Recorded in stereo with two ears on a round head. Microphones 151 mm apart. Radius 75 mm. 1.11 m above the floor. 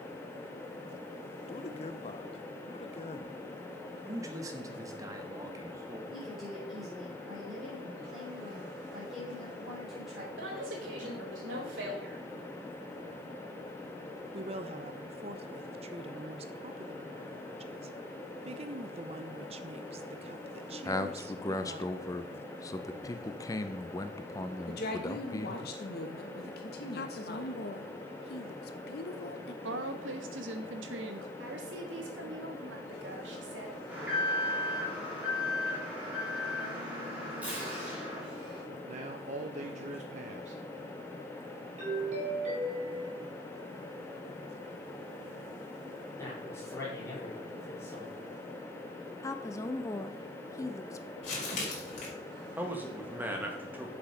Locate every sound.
1.5 s a man speaking: 35° left (ahead or behind), 0.8 m
4.0 s a man speaking: 20° right (ahead or behind), 1.5 m
6.1 s a woman speaking: 5° right (ahead or behind), 5 m
10.4 s a woman speaking: 80° right, 4 m
14.3 s a woman speaking: 35° right (ahead or behind), 0.9 m
20.9 s a man speaking: 20° left (ahead or behind), 0.8 m
24.7 s a woman speaking: 65° left (ahead or behind), 2 m
26.9 s a woman speaking: 65° left (ahead or behind), 1.0 m
29.6 s a woman speaking: 80° right, 1.3 m
31.4 s a woman speaking: 80° right, 2.5 m
33.9 s an alarm: 10° right (ahead or behind), 3.5 m
38.7 s a man speaking: 45° right (ahead or behind), 0.9 m
41.8 s a doorbell: 40° right (ahead or behind), 4.5 m
46.2 s a man speaking: 15° left (ahead or behind), 4.5 m
49.2 s a woman speaking: 15° left (ahead or behind), 0.7 m
51.2 s crumpling: 45° left (ahead or behind), 4.5 m
52.6 s a man speaking: 10° right (ahead or behind), 1.7 m